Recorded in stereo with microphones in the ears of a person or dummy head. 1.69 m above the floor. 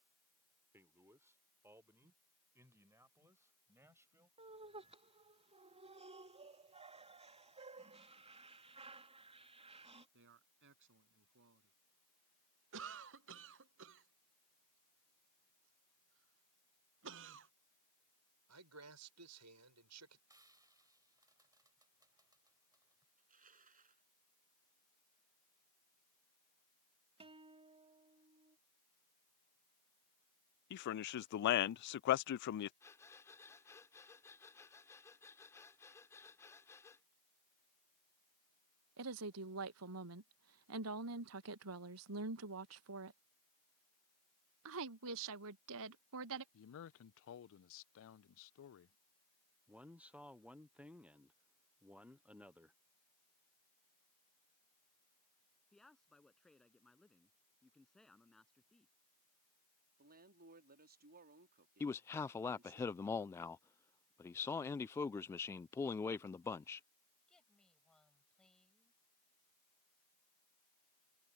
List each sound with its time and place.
0.7 s a man speaking: 10° right (ahead or behind)
4.4 s laughter: 30° right (ahead or behind)
10.1 s a man speaking: 60° right (ahead or behind)
12.7 s a cough: 70° right (ahead or behind)
18.5 s a man speaking: 90° right
20.3 s frying: 15° right (ahead or behind)
23.2 s crushing: 40° right (ahead or behind)
27.2 s a guitar: 25° right (ahead or behind)
30.7 s a man speaking: 60° left (ahead or behind)
32.8 s breathing: 15° left (ahead or behind)
39.0 s a woman speaking: 70° right (ahead or behind)
44.6 s a woman speaking: 65° right (ahead or behind)
46.5 s a man speaking: 70° left (ahead or behind)
49.7 s a man speaking: 5° right (ahead or behind)
55.7 s a man speaking: 5° left (ahead or behind)
60.0 s a woman speaking: 45° right (ahead or behind)
61.8 s a man speaking: 15° left (ahead or behind)
67.3 s a woman speaking: 5° left (ahead or behind)